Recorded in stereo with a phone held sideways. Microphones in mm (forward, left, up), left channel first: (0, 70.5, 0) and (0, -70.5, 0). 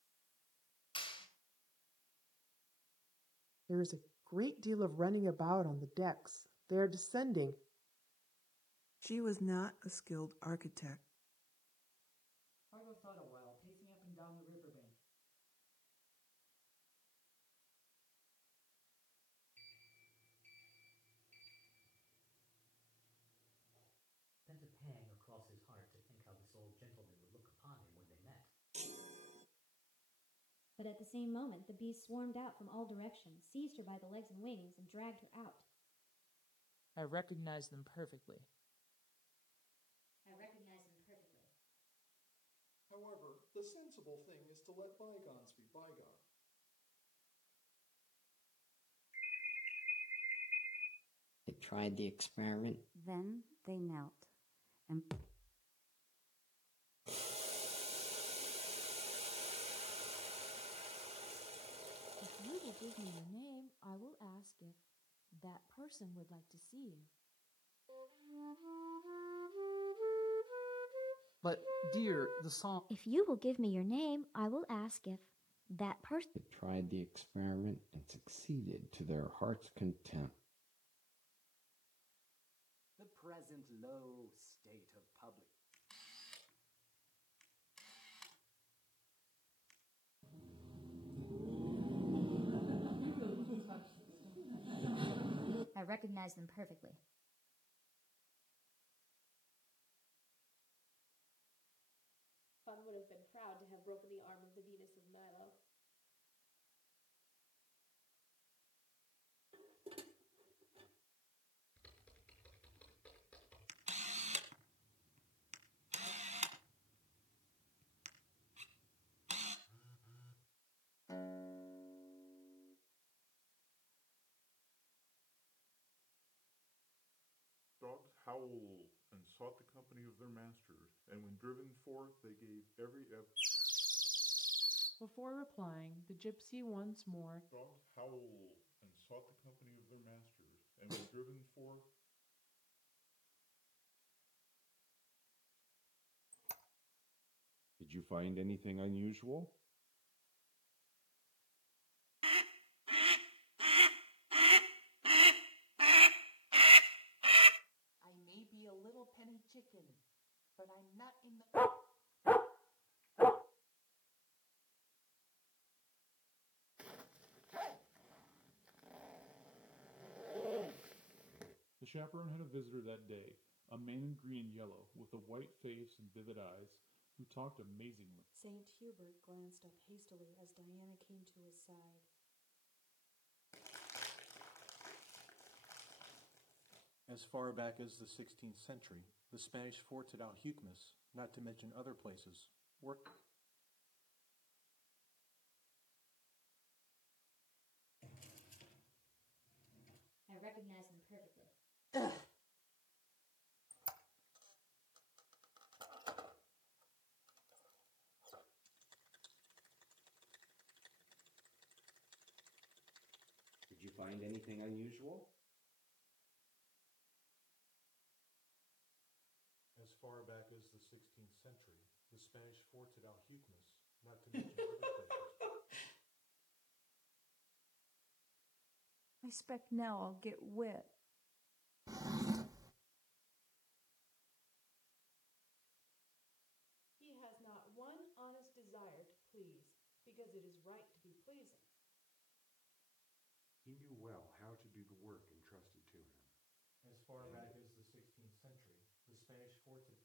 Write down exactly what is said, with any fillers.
There is a great deal of running about on the decks. They are descending. She was not a skilled architect. Fargo thought a while, pacing up and down the riverbank. Sent a pang across his heart to think how this old gentleman would look upon him when they met. But at the same moment, the beast swarmed out from all directions, seized her by the legs and wings, and dragged her out. I recognized them perfectly. I recognized them perfectly. However, the sensible thing is to let bygones be bygones. They tried the experiment. Then they knelt, and if you will give me your name, I will ask if that person would like to see you. But, dear, the song... If you will give me your name, I will ask if that person... They tried the experiment and succeeded to their heart's content. The present low state of public... I recognize them perfectly. Fun would have been proud to have broken the arm of the Venus of Milo. Dogs howled and sought the company of their masters, and when driven forth they gave every evidence. Before replying, the gypsy once more... Dogs howled and sought the company of their masters, and when driven forth... Did you find anything unusual? Chicken, but I'm not in the... The chaperone had a visitor that day, a man in green and yellow, with a white face and vivid eyes, who talked amazingly. Saint Hubert glanced up hastily as Diana came to his side. As far back as the sixteenth century, the Spanish forts at Alhucemas, not to mention other places, were... I recognize them perfectly. Ugh. Did you find anything unusual? As far back as the sixteenth century, the Spanish forts at Alhucemas, not to mention other places. I expect now I'll get wet. He has not one honest desire to please, because it is right to be pleasing. He knew well how to do the work entrusted to him. As far back as the sixteenth century, the Spanish forts at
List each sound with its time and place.
0.9 s a clap: 40° left (ahead or behind), 3.5 m
3.7 s a woman speaking: 30° right (ahead or behind), 0.7 m
9.0 s a woman speaking: 20° left (ahead or behind), 0.6 m
12.7 s a man speaking: 30° left (ahead or behind), 7.5 m
19.6 s a sliding door: 55° right (ahead or behind), 6 m
24.5 s a man speaking: 20° right (ahead or behind), 4 m
28.7 s a chime: 55° right (ahead or behind), 0.7 m
30.8 s a woman speaking: 45° left (ahead or behind), 1.4 m
37.0 s a woman speaking: 30° left (ahead or behind), 0.5 m
40.2 s a woman speaking: 75° left (ahead or behind), 10 m
42.9 s a woman speaking: 60° left (ahead or behind), 3.5 m
49.1 s an alarm: 60° left (ahead or behind), 10 m
51.5 s a man speaking: 45° left (ahead or behind), 1.0 m
53.0 s a woman speaking: 15° right (ahead or behind), 0.6 m
55.1 s a thud: centre (ahead or behind), 1.5 m
57.1 s boiling: 50° right (ahead or behind), 2 m
62.2 s a woman speaking: 30° left (ahead or behind), 0.9 m
67.9 s a flute: 35° right (ahead or behind), 0.7 m
71.4 s a man speaking: 30° left (ahead or behind), 0.8 m
72.9 s a woman speaking: 5° left (ahead or behind), 0.5 m
76.3 s a man speaking: 55° right (ahead or behind), 0.5 m
83.0 s a man speaking: 20° right (ahead or behind), 1.6 m
85.7 s a camera shutter: 5° left (ahead or behind), 6.5 m
90.2 s laughter: 35° right (ahead or behind), 0.9 m
95.8 s a woman speaking: 20° right (ahead or behind), 0.9 m
102.7 s a woman speaking: 55° left (ahead or behind), 2.5 m
109.5 s dishes clattering: 45° right (ahead or behind), 1.8 m
111.8 s typing on a keyboard: 10° left (ahead or behind), 6.5 m
113.7 s a camera shutter: 55° right (ahead or behind), 1.7 m
119.7 s a phone buzzing: 10° left (ahead or behind), 4 m
121.1 s a guitar: 25° left (ahead or behind), 1.5 m
127.8 s a man speaking: 15° right (ahead or behind), 2.5 m
133.4 s a bird: 80° right, 1.5 m
135.0 s a woman speaking: 5° left (ahead or behind), 1.2 m
137.5 s a man speaking: 75° left (ahead or behind), 3 m
140.9 s a snare drum: 25° right (ahead or behind), 6 m
146.3 s a squeak: 50° right (ahead or behind), 0.9 m
147.8 s a man speaking: 45° right (ahead or behind), 0.6 m
152.2 s a scream: 40° right (ahead or behind), 0.6 m
158.0 s a man speaking: 25° left (ahead or behind), 3 m
161.5 s a dog barking: 10° left (ahead or behind), 0.6 m
166.8 s a zipper: 10° right (ahead or behind), 1.0 m
171.8 s a man speaking: 45° right (ahead or behind), 0.8 m
178.3 s a woman speaking: 40° right (ahead or behind), 2.5 m
183.5 s crumpling: 20° left (ahead or behind), 6.5 m
187.1 s a man speaking: 35° right (ahead or behind), 1.3 m
193.1 s a piano: 10° right (ahead or behind), 3.5 m
198.0 s a drawer: 80° left, 5.5 m
200.3 s a woman speaking: 50° right (ahead or behind), 9 m
201.9 s a gasp: 25° left (ahead or behind), 2 m
203.7 s a squeak: 35° right (ahead or behind), 1.1 m
208.7 s a finger snap: 35° right (ahead or behind), 5 m
213.7 s a man speaking: 65° right (ahead or behind), 2 m
219.8 s a man speaking: 40° left (ahead or behind), 3.5 m
224.3 s a giggle: 75° left (ahead or behind), 4 m
229.2 s a woman speaking: 15° right (ahead or behind), 1.0 m
231.9 s a drawer: 25° right (ahead or behind), 0.6 m
237.0 s a woman speaking: 50° left (ahead or behind), 4.5 m
243.7 s a man speaking: 10° right (ahead or behind), 2.5 m
246.8 s a man speaking: 25° right (ahead or behind), 4.5 m